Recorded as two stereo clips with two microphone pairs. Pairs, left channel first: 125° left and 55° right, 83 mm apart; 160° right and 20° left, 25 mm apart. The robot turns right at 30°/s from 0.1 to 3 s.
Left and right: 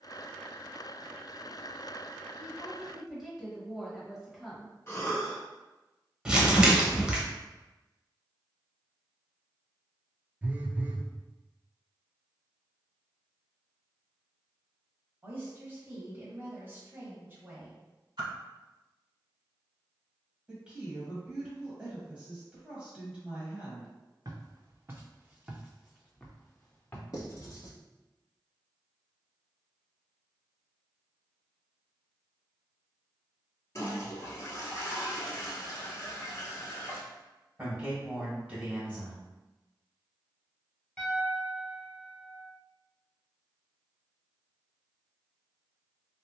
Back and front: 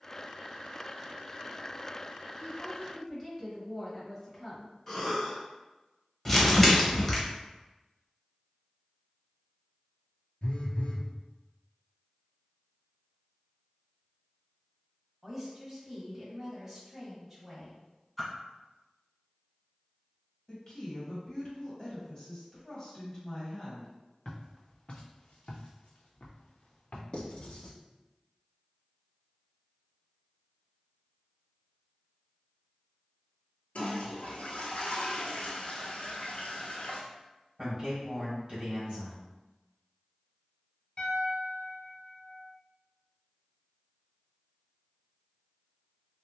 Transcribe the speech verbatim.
He logically predicted the war that was to come. Oysters feed in rather a strange way. The key of a beautiful edifice is thrust into my hand. From Cape Horn to the Amazon.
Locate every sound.
2.4 s a woman speaking: 150° right, 1.1 m; by 4.7 s 130° right, 1.1 m
4.9 s a cough: 140° left, 1.7 m
6.2 s crumpling: 105° right, 0.8 m
10.4 s a phone buzzing: 125° right, 0.8 m
15.2 s a woman speaking: 35° right, 1.3 m
18.2 s a whoosh: 65° right, 0.8 m
20.5 s a woman speaking: 125° right, 1.5 m
24.2 s footsteps: 95° right, 1.1 m; by 27.0 s 175° right, 1.2 m
27.1 s writing: 165° left, 0.7 m
33.8 s a toilet flushing: 175° left, 1.0 m
37.6 s a man speaking: 5° right, 1.6 m
41.0 s a piano: 155° right, 1.9 m